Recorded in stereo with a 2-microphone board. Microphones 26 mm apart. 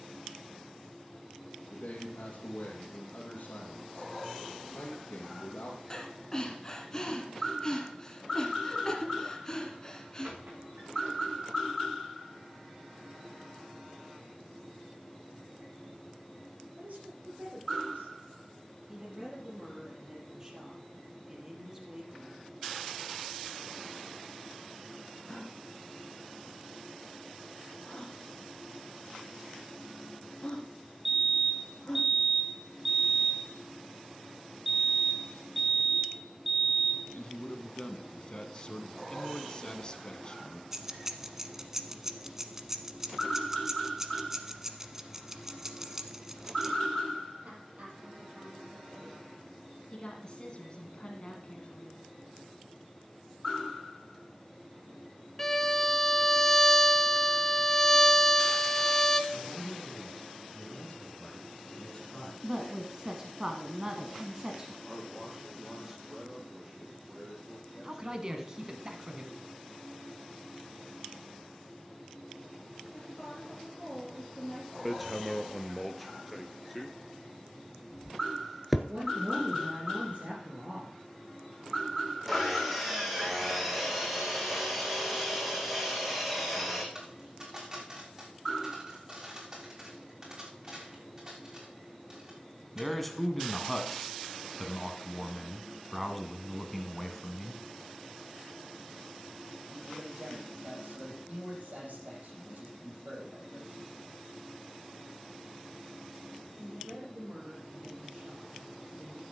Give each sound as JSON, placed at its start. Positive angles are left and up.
{"t": 1.7, "sound": "a man speaking", "side_deg": 65, "distance_m": 2.5}
{"t": 5.9, "sound": "breathing", "side_deg": 20, "distance_m": 1.8}
{"t": 10.2, "sound": "a squeak", "side_deg": -85, "distance_m": 5.5}
{"t": 16.8, "sound": "a woman speaking", "side_deg": -70, "distance_m": 4.0}
{"t": 18.9, "sound": "a woman speaking", "side_deg": -25, "distance_m": 4.5}
{"t": 25.3, "sound": "a gasp", "side_deg": 30, "distance_m": 2.5}
{"t": 31.1, "sound": "a fire alarm", "side_deg": -10, "distance_m": 2.5}
{"t": 37.1, "sound": "a man speaking", "side_deg": 30, "distance_m": 1.1}
{"t": 40.7, "sound": "keys jangling", "side_deg": -15, "distance_m": 1.0}
{"t": 47.4, "sound": "a woman speaking", "side_deg": -55, "distance_m": 5.5}
{"t": 49.9, "sound": "a woman speaking", "side_deg": 30, "distance_m": 1.4}
{"t": 55.4, "sound": "a violin", "side_deg": 15, "distance_m": 0.7}
{"t": 59.3, "sound": "a man speaking", "side_deg": 20, "distance_m": 2.0}
{"t": 62.4, "sound": "a woman speaking", "side_deg": -25, "distance_m": 1.2}
{"t": 64.8, "sound": "a man speaking", "side_deg": -15, "distance_m": 4.5}
{"t": 67.8, "sound": "a man speaking", "side_deg": -25, "distance_m": 1.2}
{"t": 72.9, "sound": "a woman speaking", "side_deg": -5, "distance_m": 3.0}
{"t": 74.8, "sound": "hammering", "side_deg": 0, "distance_m": 0.8}
{"t": 78.9, "sound": "a woman speaking", "side_deg": -55, "distance_m": 2.5}
{"t": 82.3, "sound": "sawing", "side_deg": -10, "distance_m": 2.5}
{"t": 87.0, "sound": "a dropped coin", "side_deg": -25, "distance_m": 5.5}
{"t": 92.8, "sound": "a man speaking", "side_deg": 5, "distance_m": 1.3}
{"t": 99.7, "sound": "a man speaking", "side_deg": -80, "distance_m": 7.0}
{"t": 106.6, "sound": "a woman speaking", "side_deg": -65, "distance_m": 6.0}